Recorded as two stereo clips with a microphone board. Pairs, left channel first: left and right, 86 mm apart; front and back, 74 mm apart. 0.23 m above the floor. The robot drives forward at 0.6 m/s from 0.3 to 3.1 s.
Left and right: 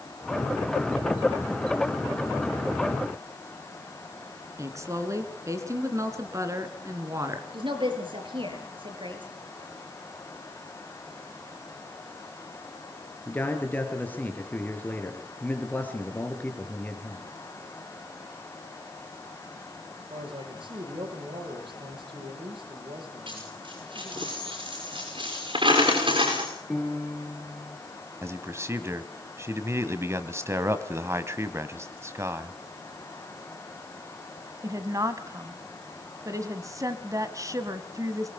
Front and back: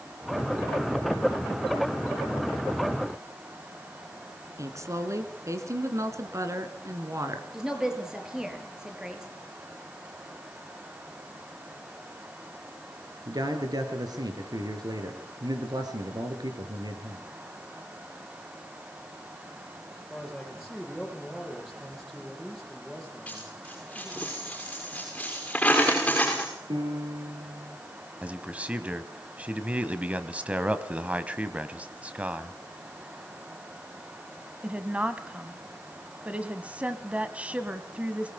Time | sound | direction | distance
4.6 | a woman speaking | 140° right | 2.5 m
7.5 | a woman speaking | 100° right | 4 m
13.2 | a man speaking | 160° left | 4 m
20.1 | a man speaking | 90° right | 7.5 m
23.3 | a dropped coin | 75° right | 6 m
26.7 | a piano | 175° left | 4.5 m
28.2 | a man speaking | 120° right | 1.4 m
34.6 | a woman speaking | 115° right | 1.3 m